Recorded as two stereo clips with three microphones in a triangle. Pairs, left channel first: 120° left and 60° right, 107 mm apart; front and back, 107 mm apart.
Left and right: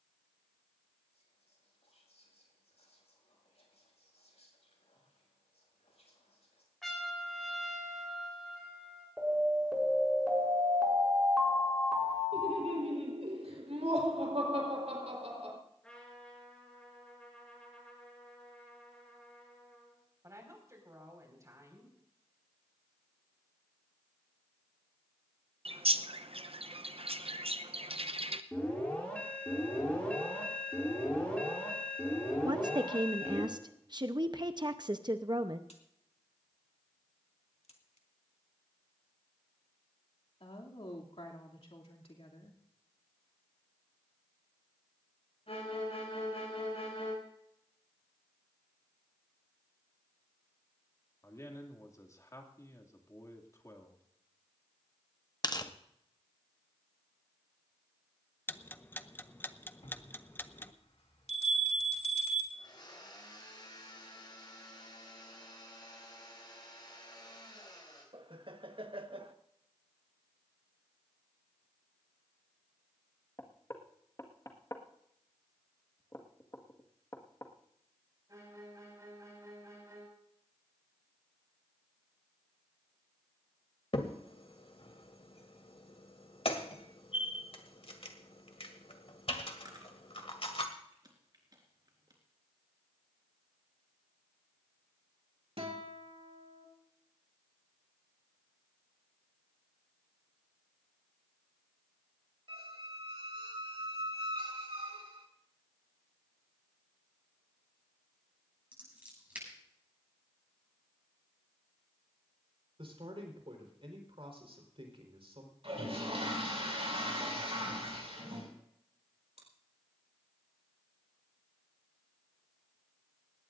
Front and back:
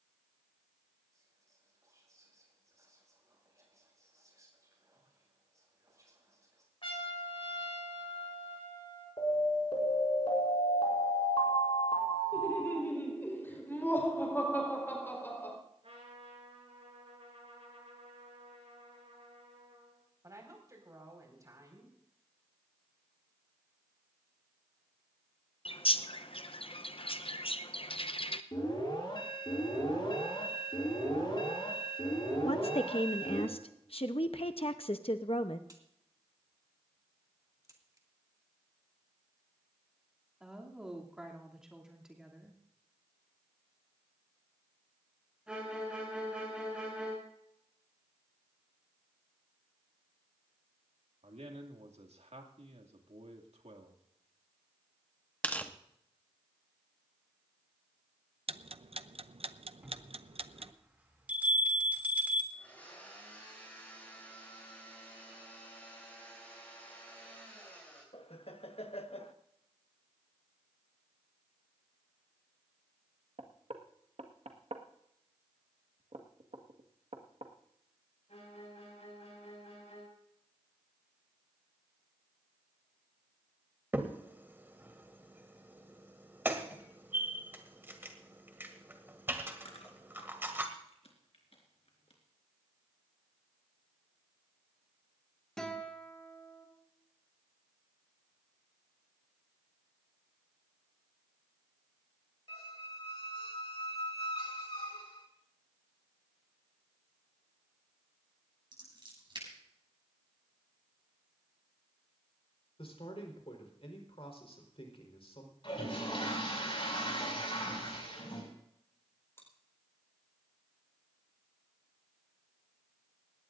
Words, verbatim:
But I hope to grow in time. Once they came and asked, "Should we pay taxes to the Romans?" Oh, cried all the children together. Llewellyn was as happy as a boy of twelve. The starting point of any process of thinking is some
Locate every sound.
1.1 s whispering: 120° left, 7.5 m
6.8 s a trumpet: 30° left, 4.5 m
9.2 s an alarm: 25° left, 5.5 m
12.3 s laughter: 70° right, 4.5 m
15.8 s a trumpet: 160° right, 6.5 m
20.2 s a woman speaking: 120° right, 5 m
25.6 s a bird: 35° right, 0.8 m
28.5 s an alarm: 40° left, 9.5 m
32.4 s a woman speaking: 15° right, 0.8 m
35.7 s a crack: 125° left, 2.5 m
40.4 s a woman speaking: 95° left, 3 m
45.5 s a violin: 100° left, 9.5 m
51.2 s a man speaking: straight behind, 2.5 m
55.4 s tearing paper: 75° left, 1.0 m
58.5 s ticking: 175° right, 0.6 m
59.8 s a bell: 105° left, 2.5 m
62.5 s a blender: 75° left, 7.5 m
68.1 s laughter: 25° right, 1.3 m
73.4 s knocking: straight behind, 1.7 m
78.3 s a violin: 5° right, 6 m
83.9 s a crack: 115° left, 2.0 m
89.7 s chewing: 10° right, 4 m
95.6 s a guitar: 85° right, 3.5 m
102.5 s a squeak: 30° right, 2.5 m
108.7 s scissors: 135° right, 7.5 m
112.8 s a man speaking: 30° right, 4 m
115.6 s a toilet flushing: 35° right, 6 m
119.4 s chewing: 65° right, 5 m